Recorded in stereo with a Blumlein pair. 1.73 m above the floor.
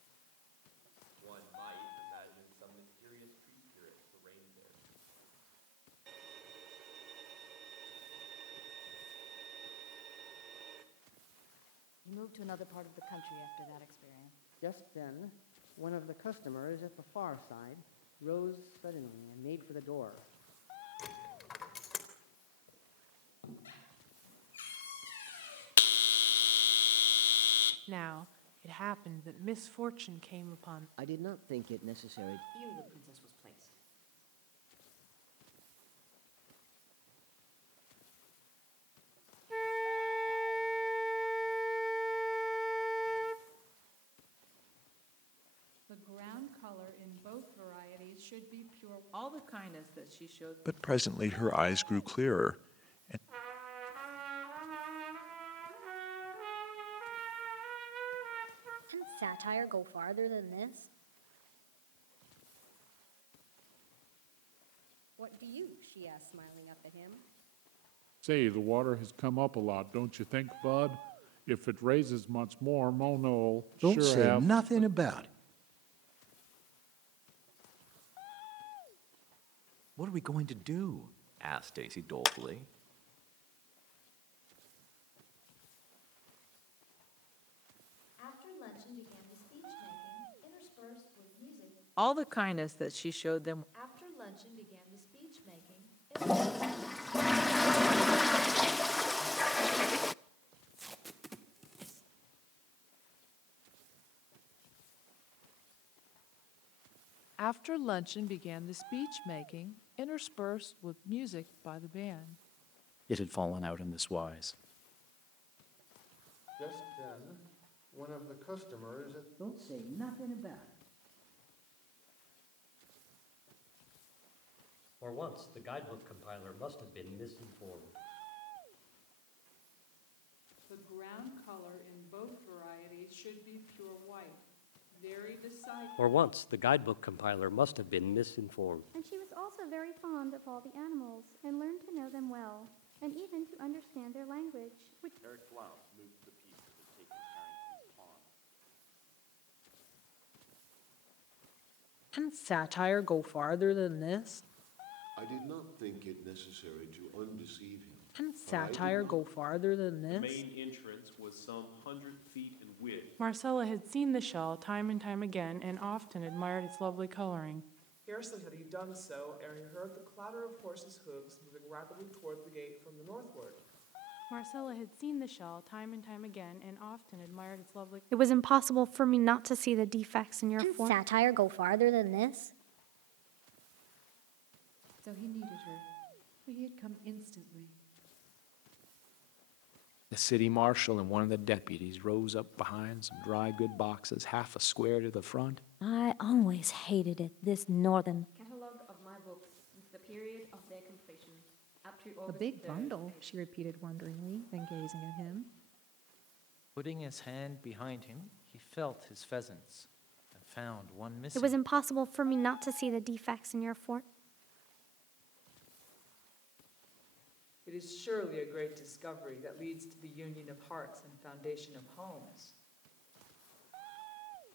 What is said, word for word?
One might imagine some mysterious creature at terrain there. You moved to another part of the country after that experience. Just then, one of the customers at the far side rose suddenly and made for the door. Now, it happened that misfortune came upon... I did not think it necessary... Here the princess was placed. The ground color in both varieties should be pure. All the kindness that she showed... But presently her eyes grew clearer, and... Satire go farther than this? What do you? She asked, smiling up at him. Say, the water has come up a lot, don't you think, Bud? If it raises much more, Mono will sure say have... nothing about it. What are we going to do? Asked Stacy dolefully. All the kindness that she showed them. After luncheon began the speech making. After luncheon began the speech making, interspersed with music by the band. It had fallen out in this wise. Just then, one of the customers at... Don't say nothing about it. For once, the guidebook compiler must have been misinformed. The ground color in both varieties should be pure white, very decided. For once, the guidebook compiler must have been misinformed. And she was also very fond of all the animals, and learned to know them well, and even to understand their language, which... Eric Blount moved to the piece that had taken Harrington's pawn. Can satire go farther than this? I did not think it necessary to undeceive him. Can satire go farther than this? The main entrance was some hundred feet in width. Marcella had seen the shell time and time again, and often admired its lovely coloring. Scarcely had he done so ere he heard the clatter of horses' hooves moving rapidly toward the gate from the northward. Marcella had seen the shell time and time again, and often admired its lovely... It was impossible for me not to see the defects in your form. Can satire go farther than this? So he needed her, but he had come instantly. The city marshal and one of the deputies rose up behind some dry goods boxes, half a square to the front. I always hated it, this northern catalogue of my books since the period of their completion. Up to August. A big bundle, she repeated wonderingly, then gazing at him. Putting his hand behind him, he felt his pheasants and found one missing. It was impossible for me not to see the defects in your fort. It is surely a great discovery that leads to the union of hearts and foundation of homes.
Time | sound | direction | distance
1.2 | a man speaking | 60° right | 6 m
6.1 | a violin | 30° right | 2.5 m
12.1 | a woman speaking | 55° left | 1.7 m
14.6 | a man speaking | 60° left | 0.9 m
21.0 | a dropped coin | 25° left | 3.5 m
22.7 | a squeak | 65° left | 7 m
25.8 | a bell | 65° left | 1.3 m
27.9 | a woman speaking | 35° right | 1.2 m
31.0 | a man speaking | 50° right | 0.6 m
32.5 | a man speaking | 20° right | 5 m
39.5 | a flute | straight ahead | 1.8 m
45.9 | a woman speaking | 50° right | 3 m
49.1 | a woman speaking | 5° right | 3 m
50.6 | a man speaking | 10° left | 0.5 m
53.3 | a trumpet | 30° right | 6 m
58.9 | a woman speaking | 70° right | 0.9 m
65.2 | a woman speaking | 65° right | 1.5 m
68.2 | a man speaking | 45° right | 0.6 m
73.8 | a man speaking | 20° right | 1.0 m
80.0 | a man speaking | 30° right | 1.2 m
82.2 | a clap | 20° left | 1.0 m
88.2 | a woman speaking | 45° left | 9 m
92.0 | a woman speaking | straight ahead | 0.5 m
93.7 | a woman speaking | straight ahead | 6.5 m
96.2 | a toilet flushing | 5° left | 0.6 m
100.5 | tape being pulled | 5° right | 2 m
107.4 | a woman speaking | 35° left | 0.5 m
113.1 | a man speaking | 10° left | 0.6 m
116.6 | a man speaking | 5° left | 7 m
119.4 | a man speaking | 10° right | 4 m
125.0 | a man speaking | 15° left | 7 m
130.7 | a woman speaking | 55° left | 5 m
136.0 | a man speaking | 60° left | 0.7 m
138.9 | a woman speaking | 40° right | 1.3 m
145.2 | a man speaking | 30° right | 4.5 m
152.1 | a woman speaking | 25° left | 0.9 m
155.2 | a man speaking | 50° right | 4.5 m
158.2 | a woman speaking | 40° left | 0.7 m
160.1 | a man speaking | 60° left | 3 m
163.2 | a woman speaking | 20° right | 1.5 m
168.1 | a woman speaking | 10° right | 7 m
174.3 | a woman speaking | 25° left | 1.1 m
178.1 | a woman speaking | 35° right | 0.5 m
180.6 | a woman speaking | 55° right | 0.7 m
185.0 | a woman speaking | 35° right | 3 m
190.1 | a man speaking | 45° left | 0.6 m
195.8 | a woman speaking | 30° left | 0.6 m
198.3 | a woman speaking | 5° right | 4 m
202.3 | a woman speaking | 25° right | 1.1 m
206.8 | a man speaking | 15° left | 1.6 m
211.3 | a woman speaking | 20° right | 0.6 m
217.7 | a woman speaking | 10° left | 6.5 m